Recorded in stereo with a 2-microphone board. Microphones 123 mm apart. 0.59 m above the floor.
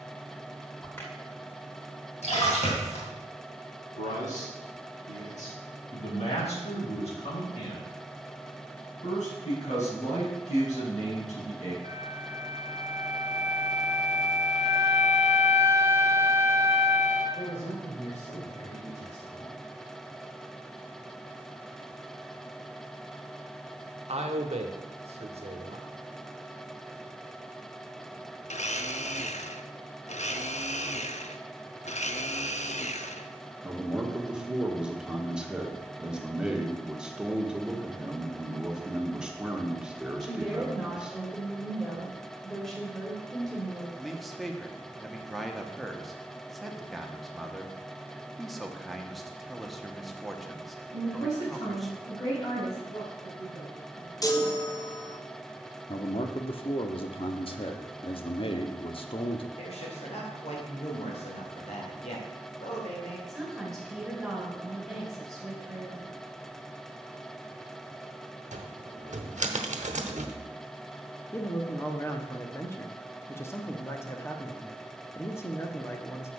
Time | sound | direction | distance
0.8 | a crack | 20° left (ahead or behind) | 2 m
2.2 | a splash | 65° left (ahead or behind) | 2.5 m
4.0 | a man speaking | 80° left | 5 m
5.9 | a man speaking | 60° left (ahead or behind) | 3 m
9.0 | a man speaking | 80° left | 4.5 m
11.8 | a flute | 75° left (ahead or behind) | 1.6 m
17.4 | a man speaking | 70° left (ahead or behind) | 2.5 m
24.1 | a man speaking | 60° right (ahead or behind) | 1.2 m
28.5 | a blender | 70° left (ahead or behind) | 0.6 m
33.6 | a man speaking | 5° right (ahead or behind) | 1.4 m
40.2 | a woman speaking | 5° left (ahead or behind) | 2.5 m
44.0 | a man speaking | centre (ahead or behind) | 0.9 m
50.9 | a woman speaking | 40° left (ahead or behind) | 3.5 m
52.9 | a woman speaking | 70° left (ahead or behind) | 3 m
54.2 | a chime | 30° left (ahead or behind) | 0.9 m
55.9 | a man speaking | 50° left (ahead or behind) | 0.9 m
59.6 | a man speaking | 65° left (ahead or behind) | 2.5 m
63.3 | a woman speaking | centre (ahead or behind) | 3.5 m
68.5 | a cupboard door | 80° right | 1.0 m
71.3 | a man speaking | 20° left (ahead or behind) | 0.9 m